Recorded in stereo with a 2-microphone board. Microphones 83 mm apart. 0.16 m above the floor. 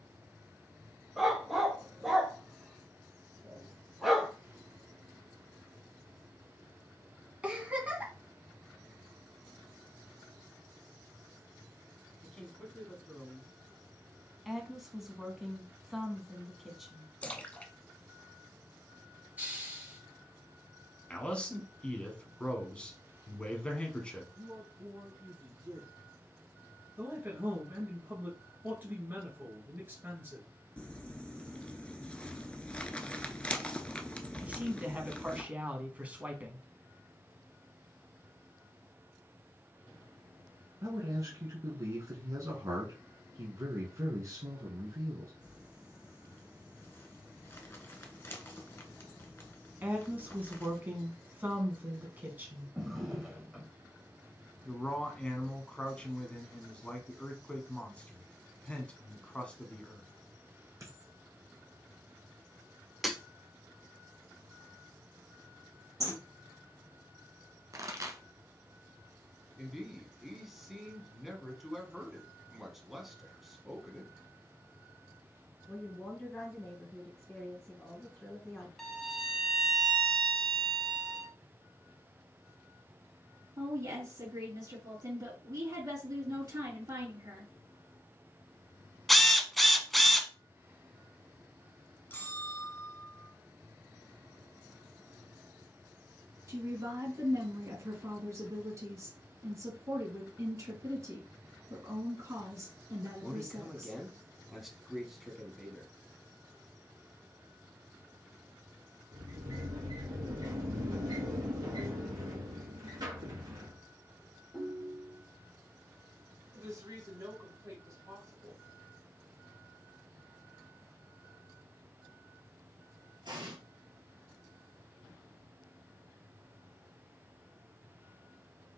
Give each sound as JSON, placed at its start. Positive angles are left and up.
{"t": 1.2, "sound": "a dog barking", "side_deg": -5, "distance_m": 1.5}
{"t": 7.4, "sound": "a giggle", "side_deg": -15, "distance_m": 1.6}
{"t": 12.2, "sound": "a man speaking", "side_deg": 5, "distance_m": 1.1}
{"t": 14.4, "sound": "a woman speaking", "side_deg": -5, "distance_m": 1.0}
{"t": 17.2, "sound": "a splash", "side_deg": 15, "distance_m": 0.8}
{"t": 19.4, "sound": "a hiss", "side_deg": -25, "distance_m": 3.0}
{"t": 21.1, "sound": "a man speaking", "side_deg": 15, "distance_m": 1.1}
{"t": 24.4, "sound": "a man speaking", "side_deg": -40, "distance_m": 1.9}
{"t": 27.0, "sound": "a man speaking", "side_deg": -25, "distance_m": 2.0}
{"t": 30.8, "sound": "crumpling", "side_deg": 15, "distance_m": 0.7}
{"t": 34.4, "sound": "a man speaking", "side_deg": -20, "distance_m": 1.0}
{"t": 40.8, "sound": "a man speaking", "side_deg": -40, "distance_m": 1.4}
{"t": 45.4, "sound": "crumpling", "side_deg": 30, "distance_m": 1.1}
{"t": 49.8, "sound": "a woman speaking", "side_deg": -25, "distance_m": 1.5}
{"t": 52.8, "sound": "a drawer", "side_deg": 0, "distance_m": 2.0}
{"t": 54.6, "sound": "a man speaking", "side_deg": 15, "distance_m": 1.0}
{"t": 60.8, "sound": "a dropped coin", "side_deg": -40, "distance_m": 1.7}
{"t": 63.0, "sound": "breaking glass", "side_deg": 0, "distance_m": 1.4}
{"t": 66.0, "sound": "a bird", "side_deg": -45, "distance_m": 2.5}
{"t": 67.7, "sound": "a pop", "side_deg": -45, "distance_m": 0.9}
{"t": 69.6, "sound": "a man speaking", "side_deg": -5, "distance_m": 1.3}
{"t": 75.7, "sound": "a woman speaking", "side_deg": 15, "distance_m": 1.7}
{"t": 78.8, "sound": "a violin", "side_deg": 0, "distance_m": 1.4}
{"t": 83.6, "sound": "a woman speaking", "side_deg": -45, "distance_m": 3.5}
{"t": 89.1, "sound": "a drill", "side_deg": 0, "distance_m": 0.6}
{"t": 92.1, "sound": "a bell", "side_deg": 25, "distance_m": 0.7}
{"t": 96.5, "sound": "a woman speaking", "side_deg": -40, "distance_m": 2.0}
{"t": 103.2, "sound": "a man speaking", "side_deg": -5, "distance_m": 1.1}
{"t": 109.1, "sound": "a sliding door", "side_deg": -55, "distance_m": 2.5}
{"t": 114.5, "sound": "a ringtone", "side_deg": 5, "distance_m": 2.0}
{"t": 116.5, "sound": "a woman speaking", "side_deg": -45, "distance_m": 3.5}
{"t": 123.2, "sound": "an explosion", "side_deg": -65, "distance_m": 1.8}